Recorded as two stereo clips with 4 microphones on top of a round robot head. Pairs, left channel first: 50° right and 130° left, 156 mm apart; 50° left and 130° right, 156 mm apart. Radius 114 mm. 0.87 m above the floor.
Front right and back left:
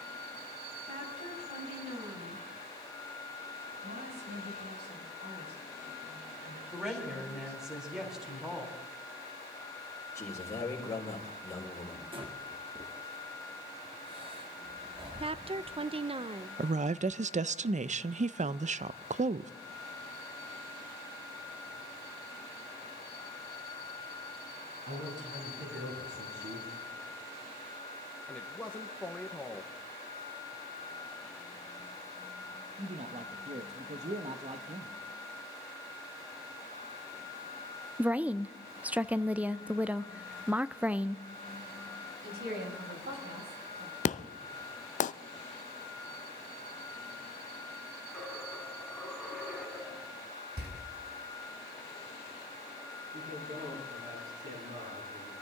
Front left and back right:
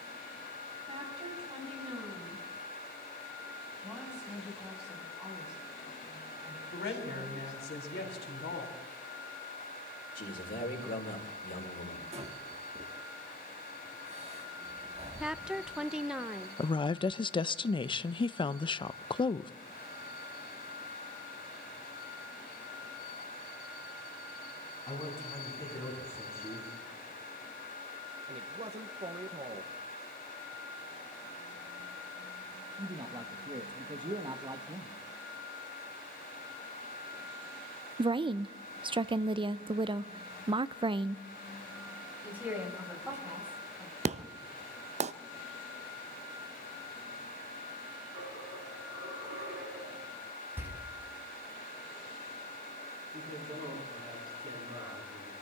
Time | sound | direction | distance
0.9 | a woman speaking | 175° left | 6 m
3.8 | a woman speaking | 145° left | 6.5 m
6.7 | a woman speaking | 45° left | 4 m
10.2 | a man speaking | 20° left | 4 m
12.1 | breathing | 175° right | 2.5 m
15.2 | a woman speaking | 145° left | 0.6 m
16.6 | a woman speaking | 100° left | 0.5 m
24.9 | a man speaking | 125° left | 8 m
28.3 | a man speaking | 130° right | 1.1 m
32.8 | a man speaking | 170° left | 1.1 m
38.0 | a woman speaking | 155° right | 0.5 m
42.2 | a woman speaking | 150° left | 5.5 m
44.0 | an explosion | 85° right | 0.6 m
48.1 | a dropped coin | 140° right | 4.5 m
50.6 | a door slam | 155° left | 4 m
53.1 | a man speaking | 170° left | 10 m